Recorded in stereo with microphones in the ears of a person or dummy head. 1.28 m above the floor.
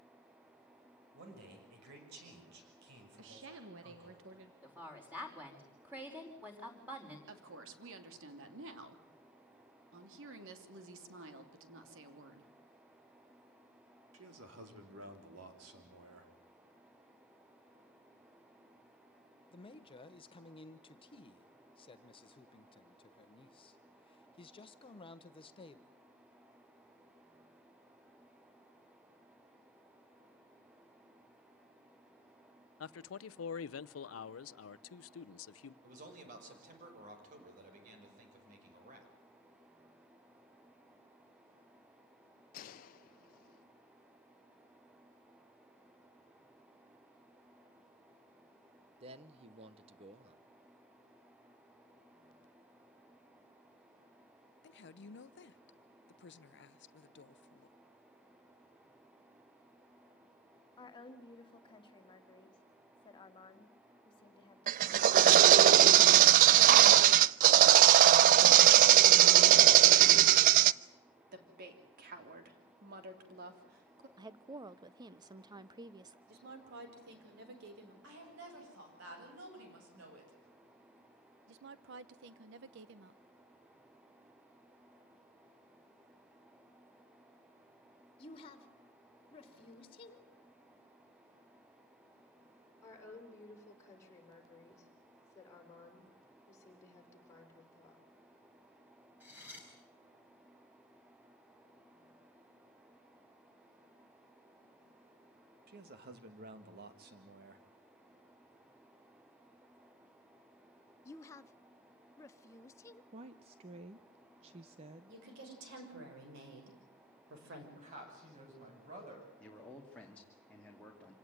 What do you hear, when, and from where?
1.1 s a man speaking: 70° right (ahead or behind), 6 m
3.2 s a woman speaking: 70° right (ahead or behind), 1.9 m
4.6 s a woman speaking: 10° right (ahead or behind), 5 m
7.3 s a woman speaking: 75° right (ahead or behind), 3 m
14.1 s a man speaking: 80° right, 4 m
19.5 s a man speaking: 25° left (ahead or behind), 1.2 m
32.8 s a man speaking: 75° left (ahead or behind), 0.7 m
35.8 s a man speaking: 45° right (ahead or behind), 6 m
42.5 s a gunshot: 45° left (ahead or behind), 0.9 m
49.0 s a man speaking: 30° right (ahead or behind), 1.0 m
54.6 s a woman speaking: 60° left (ahead or behind), 1.0 m
60.8 s a woman speaking: 25° left (ahead or behind), 1.8 m
64.7 s a drill: 50° right (ahead or behind), 0.6 m
71.3 s a woman speaking: 55° right (ahead or behind), 3 m
74.2 s a woman speaking: 25° right (ahead or behind), 0.8 m
76.3 s a woman speaking: 60° right (ahead or behind), 4.5 m
78.0 s a woman speaking: 80° right, 9 m
81.5 s a woman speaking: 65° right (ahead or behind), 1.0 m
88.2 s a woman speaking: 35° left (ahead or behind), 3.5 m
92.8 s a woman speaking: 15° left (ahead or behind), 6.5 m
99.2 s cutlery clinking: 15° right (ahead or behind), 9 m
105.7 s a man speaking: 55° right (ahead or behind), 2 m
111.0 s a woman speaking: 15° left (ahead or behind), 1.1 m
113.1 s a woman speaking: 35° right (ahead or behind), 0.9 m
115.1 s a woman speaking: 70° right (ahead or behind), 6.5 m
117.8 s a woman speaking: 45° right (ahead or behind), 9 m
119.4 s a man speaking: 5° left (ahead or behind), 2.5 m